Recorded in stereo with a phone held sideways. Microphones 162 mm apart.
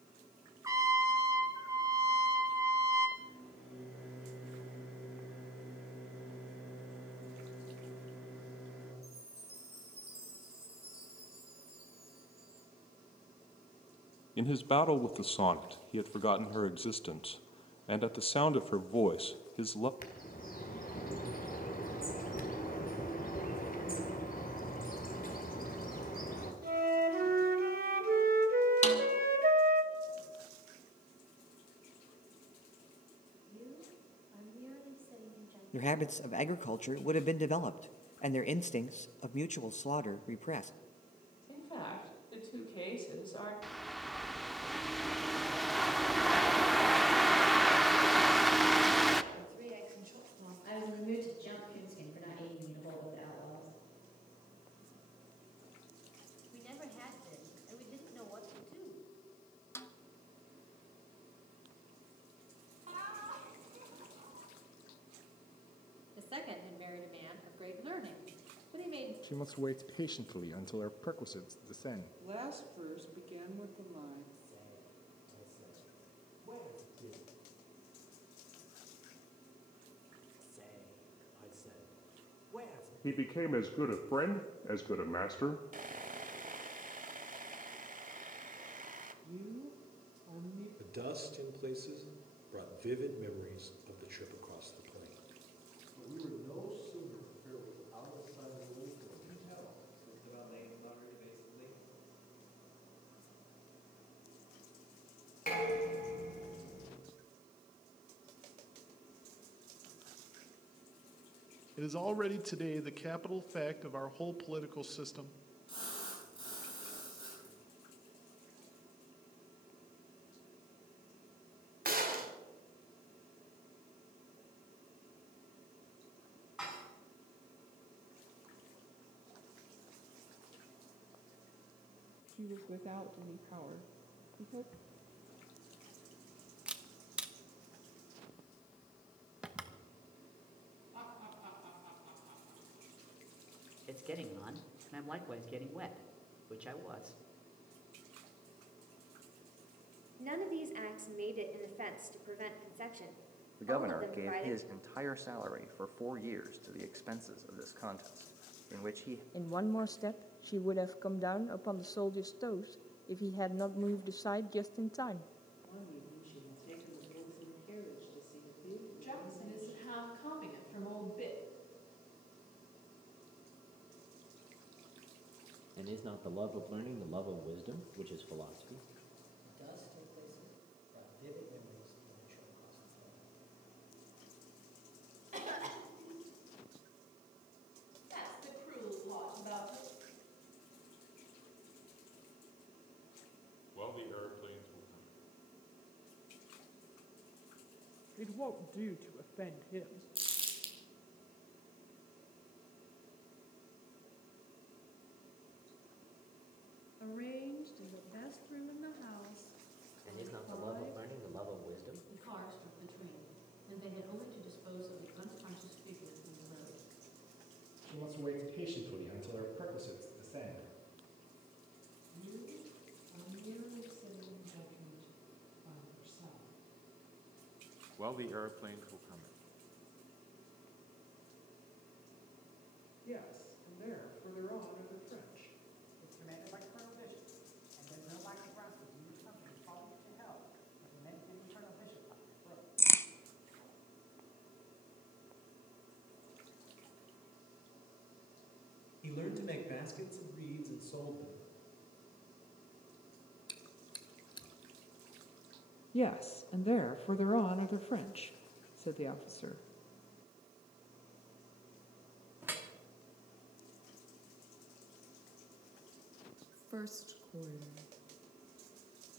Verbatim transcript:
In his battle with the sonnet, he had forgotten her existence, and at the sound of her voice, his love... Their habits of agriculture would have been developed, and their instincts of mutual slaughter repressed. In fact, the two cases are... I was in the mood to jump Coonskin for not aiding me to hold with the outlaws. We never had been, and we didn't know what to do. The second had married a man of great learning, but he made... She must wait patiently until her perquisites descend. Last verse began with the line, he became as good a friend as good a master. You are me. The dust in places brought vivid memories of the trip across the plain. But we were no sooner fairly outside the loop than you tell. Put on Lane already, basically. It is already today the capital fact of our whole political system. She was without any power. Because it's getting on, and I'm likewise getting wet, which I was. None of these acts made it an offense to prevent conception. The governor gave his entire salary for four years to the expenses of this contest, in which he... In one more step, she would have come down upon the soldier's toes if he had not moved aside just in time. One evening she had taken the boys in the carriage to see the theater. Jackson is half combing it from old Bit. And is not the love of learning the love of wisdom, which is philosophy? It does take place in vivid memories of the trip across the plain. That's the cruel part about it. Well, the airplanes will come. It won't do to offend him. Arranged in the best room in the house. And is not the love of learning the love of wisdom? The car struck the train, and they had only to dispose of the unconscious figure in the road. She must wait patiently until her perquisites descend. You are merely sitting judgment by yourself. Well, the airplanes will come in. Yes, and there, further on, are the French. It's commanded by Colonel Bishop, and there's no lack of grounds for you company falling to hell if the men didn't Colonel Bishop up your throat. He learned to make baskets of reeds and sold them. Yes, and there, further on, are the French, said the officer. First quarter.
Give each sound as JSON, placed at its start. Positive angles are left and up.
{"t": 0.6, "sound": "a trumpet", "side_deg": -20, "distance_m": 2.5}
{"t": 3.2, "sound": "a microwave", "side_deg": 0, "distance_m": 9.0}
{"t": 9.0, "sound": "a chime", "side_deg": -90, "distance_m": 4.5}
{"t": 14.4, "sound": "a man speaking", "side_deg": 35, "distance_m": 0.6}
{"t": 20.0, "sound": "a bird", "side_deg": 60, "distance_m": 2.0}
{"t": 26.6, "sound": "a flute", "side_deg": -70, "distance_m": 2.0}
{"t": 28.8, "sound": "a snare drum", "side_deg": 45, "distance_m": 1.9}
{"t": 33.5, "sound": "a woman speaking", "side_deg": -15, "distance_m": 6.0}
{"t": 35.7, "sound": "a man speaking", "side_deg": 50, "distance_m": 0.6}
{"t": 41.5, "sound": "a woman speaking", "side_deg": 30, "distance_m": 4.0}
{"t": 43.6, "sound": "a bird", "side_deg": 0, "distance_m": 0.7}
{"t": 49.3, "sound": "a woman speaking", "side_deg": -60, "distance_m": 2.5}
{"t": 50.6, "sound": "a woman speaking", "side_deg": 70, "distance_m": 4.5}
{"t": 56.5, "sound": "a woman speaking", "side_deg": 5, "distance_m": 4.0}
{"t": 59.8, "sound": "a snare drum", "side_deg": 15, "distance_m": 0.8}
{"t": 62.9, "sound": "laughter", "side_deg": -45, "distance_m": 1.6}
{"t": 66.2, "sound": "a woman speaking", "side_deg": -35, "distance_m": 2.5}
{"t": 69.2, "sound": "a man speaking", "side_deg": 25, "distance_m": 0.5}
{"t": 72.2, "sound": "a woman speaking", "side_deg": -40, "distance_m": 2.5}
{"t": 74.3, "sound": "a man speaking", "side_deg": -40, "distance_m": 5.0}
{"t": 80.4, "sound": "a man speaking", "side_deg": 0, "distance_m": 2.5}
{"t": 83.0, "sound": "a man speaking", "side_deg": 25, "distance_m": 0.9}
{"t": 85.7, "sound": "sawing", "side_deg": -55, "distance_m": 1.0}
{"t": 89.2, "sound": "a woman speaking", "side_deg": -40, "distance_m": 1.6}
{"t": 90.8, "sound": "a man speaking", "side_deg": -75, "distance_m": 1.9}
{"t": 96.0, "sound": "a man speaking", "side_deg": 0, "distance_m": 7.5}
{"t": 99.1, "sound": "a man speaking", "side_deg": 70, "distance_m": 8.5}
{"t": 105.5, "sound": "dishes clattering", "side_deg": 60, "distance_m": 7.0}
{"t": 111.8, "sound": "a man speaking", "side_deg": 0, "distance_m": 0.9}
{"t": 115.7, "sound": "a splash", "side_deg": 35, "distance_m": 8.0}
{"t": 121.8, "sound": "a gunshot", "side_deg": -65, "distance_m": 2.5}
{"t": 126.6, "sound": "dishes clattering", "side_deg": -5, "distance_m": 6.0}
{"t": 132.3, "sound": "a woman speaking", "side_deg": -45, "distance_m": 0.9}
{"t": 134.7, "sound": "a camera shutter", "side_deg": -5, "distance_m": 1.1}
{"t": 140.9, "sound": "laughter", "side_deg": -45, "distance_m": 7.0}
{"t": 143.9, "sound": "a man speaking", "side_deg": -10, "distance_m": 2.0}
{"t": 150.2, "sound": "a woman speaking", "side_deg": -55, "distance_m": 1.9}
{"t": 153.6, "sound": "a man speaking", "side_deg": -15, "distance_m": 1.0}
{"t": 159.3, "sound": "a woman speaking", "side_deg": 20, "distance_m": 0.5}
{"t": 165.6, "sound": "a woman speaking", "side_deg": 50, "distance_m": 2.5}
{"t": 169.0, "sound": "a woman speaking", "side_deg": 55, "distance_m": 6.0}
{"t": 175.8, "sound": "a man speaking", "side_deg": -35, "distance_m": 1.1}
{"t": 179.4, "sound": "a man speaking", "side_deg": -75, "distance_m": 5.0}
{"t": 185.3, "sound": "a cough", "side_deg": -50, "distance_m": 3.5}
{"t": 188.1, "sound": "a woman speaking", "side_deg": 75, "distance_m": 9.0}
{"t": 193.8, "sound": "a man speaking", "side_deg": 40, "distance_m": 2.5}
{"t": 198.2, "sound": "a woman speaking", "side_deg": 15, "distance_m": 0.7}
{"t": 200.2, "sound": "crumpling", "side_deg": -35, "distance_m": 3.5}
{"t": 207.0, "sound": "a woman speaking", "side_deg": 70, "distance_m": 1.3}
{"t": 210.1, "sound": "a man speaking", "side_deg": -20, "distance_m": 2.0}
{"t": 212.1, "sound": "a woman speaking", "side_deg": -30, "distance_m": 7.0}
{"t": 217.8, "sound": "a man speaking", "side_deg": -25, "distance_m": 4.5}
{"t": 222.1, "sound": "a woman speaking", "side_deg": -35, "distance_m": 5.5}
{"t": 228.0, "sound": "a man speaking", "side_deg": -20, "distance_m": 0.8}
{"t": 233.0, "sound": "a woman speaking", "side_deg": 65, "distance_m": 4.0}
{"t": 236.0, "sound": "a man speaking", "side_deg": 20, "distance_m": 5.0}
{"t": 242.8, "sound": "a crack", "side_deg": 15, "distance_m": 0.5}
{"t": 249.0, "sound": "a man speaking", "side_deg": 70, "distance_m": 4.0}
{"t": 253.5, "sound": "chewing", "side_deg": 30, "distance_m": 1.0}
{"t": 255.9, "sound": "a woman speaking", "side_deg": 40, "distance_m": 0.8}
{"t": 262.4, "sound": "dripping", "side_deg": -15, "distance_m": 1.7}
{"t": 266.5, "sound": "a woman speaking", "side_deg": -20, "distance_m": 1.1}